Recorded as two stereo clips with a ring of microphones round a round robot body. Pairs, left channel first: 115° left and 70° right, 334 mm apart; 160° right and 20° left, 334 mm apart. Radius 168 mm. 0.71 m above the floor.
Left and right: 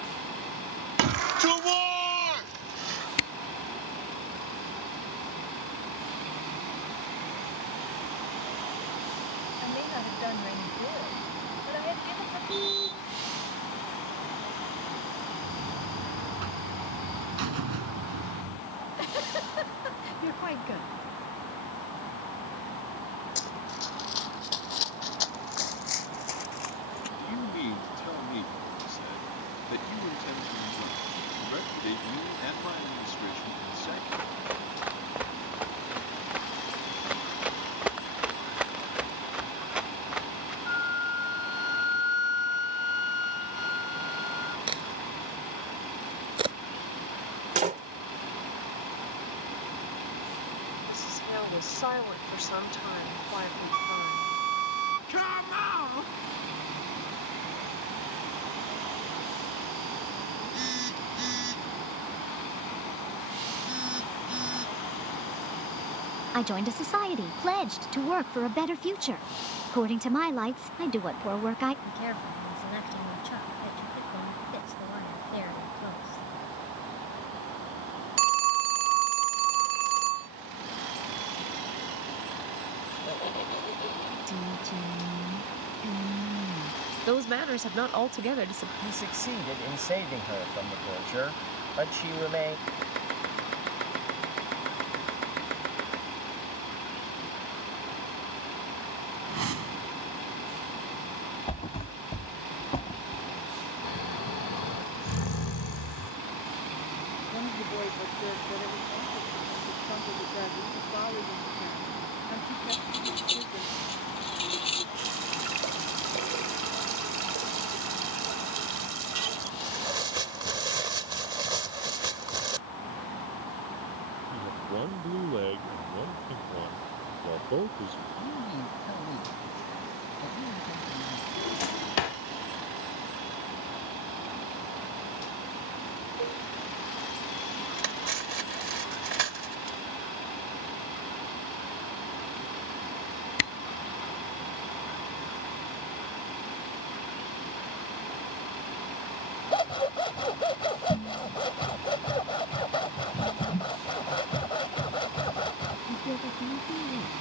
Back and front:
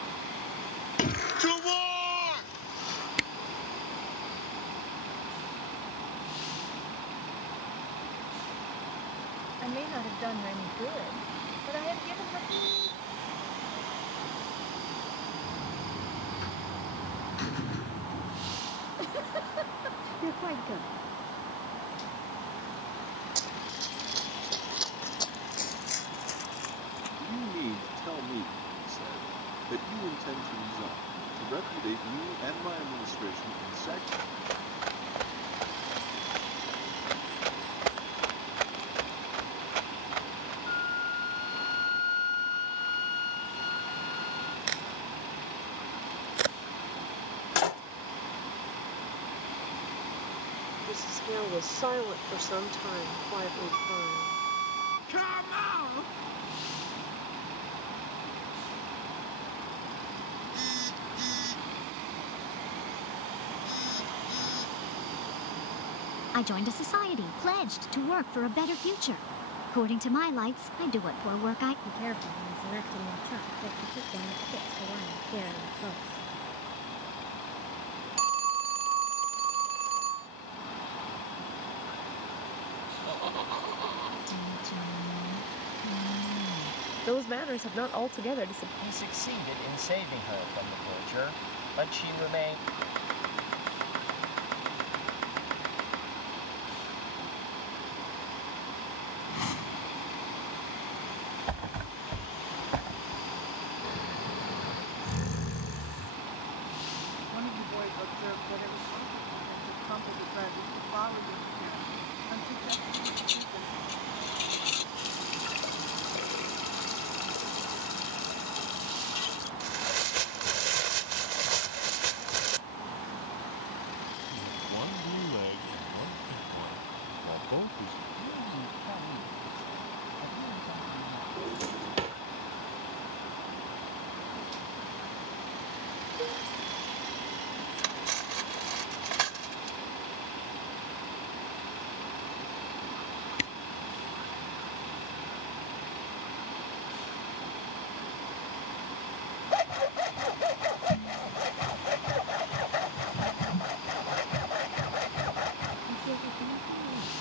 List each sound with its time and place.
1.0 s a shout: 90° right; by 3.1 s 120° right
3.2 s a camera shutter: 110° left
9.6 s a woman speaking: 110° left
12.5 s a car horn: 5° left
15.4 s a buzzer: 100° right
18.7 s a giggle: 100° left
23.4 s running footsteps: 55° left; by 27.1 s 160° left
27.2 s a man speaking: 100° left
34.1 s running footsteps: 20° left
40.7 s a flute: 170° left
44.7 s a crack: 10° left
47.5 s a door slam: 140° right
50.9 s a woman speaking: 100° left
53.7 s a flute: 35° right
55.1 s a shout: 155° left
60.5 s a phone buzzing: 10° right
63.6 s a phone buzzing: 155° right
66.3 s a woman speaking: 155° right
71.8 s a woman speaking: 120° left
78.2 s a phone ringing: 50° right
82.9 s laughter: 45° left
84.3 s a woman speaking: 135° right
87.1 s a woman speaking: 75° right
88.8 s a man speaking: 150° right
92.7 s chopping: 5° right
99.2 s a whoosh: 120° right
101.5 s a thud: 40° left
103.8 s snoring: 150° left
107.3 s a woman speaking: 50° left
112.7 s a rattle: 175° right
115.0 s a running tap: 110° right
119.6 s tearing paper: 10° left
124.3 s a man speaking: 125° right
128.2 s a man speaking: 175° left
131.4 s a drawer: 95° left
136.2 s dishes clattering: 45° right
137.8 s cutlery clinking: 10° right
143.4 s a camera shutter: 135° left
149.5 s scissors: 170° right
155.9 s a woman speaking: 35° left